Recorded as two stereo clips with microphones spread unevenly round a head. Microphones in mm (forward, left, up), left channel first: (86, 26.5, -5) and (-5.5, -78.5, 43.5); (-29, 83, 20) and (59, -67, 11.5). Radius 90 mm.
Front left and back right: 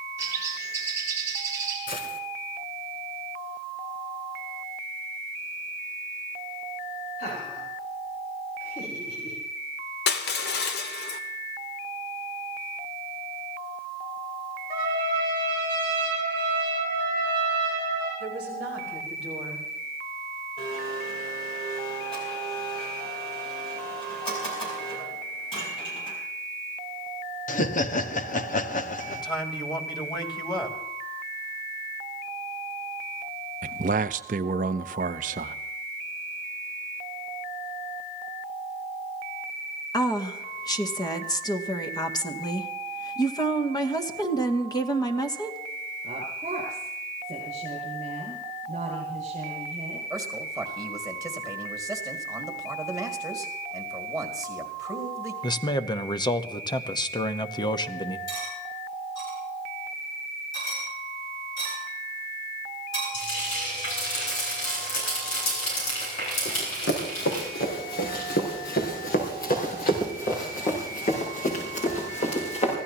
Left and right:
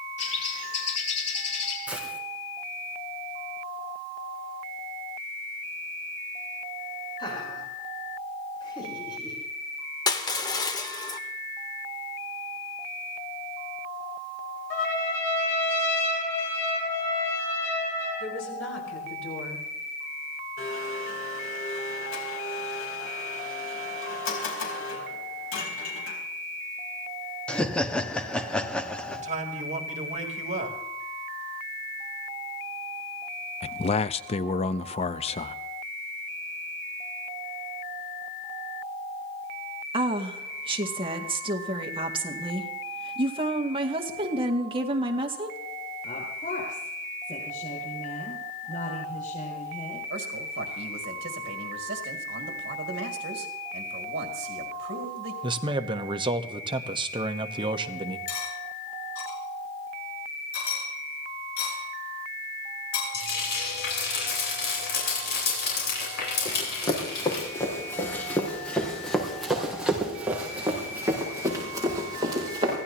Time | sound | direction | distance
0.2 | a bird | 150° left | 4 m
1.9 | a gunshot | 25° left | 2.5 m
7.2 | laughter | 55° left | 7 m
10.1 | crushing | 50° left | 1.2 m
14.7 | a trumpet | 150° left | 7 m
18.2 | a woman speaking | 140° left | 5.5 m
20.6 | a blender | 115° left | 4 m
27.5 | laughter | 35° left | 1.4 m
29.1 | a man speaking | 10° right | 3.5 m
33.6 | a man speaking | straight behind | 0.6 m
39.9 | a woman speaking | straight ahead | 2 m
46.0 | a woman speaking | 170° left | 6.5 m
50.1 | a man speaking | 40° right | 2 m
55.4 | a man speaking | straight ahead | 1.1 m
58.3 | cutlery clinking | 120° left | 9.5 m
63.1 | frying | 90° left | 9.5 m
66.5 | running footsteps | 55° left | 5 m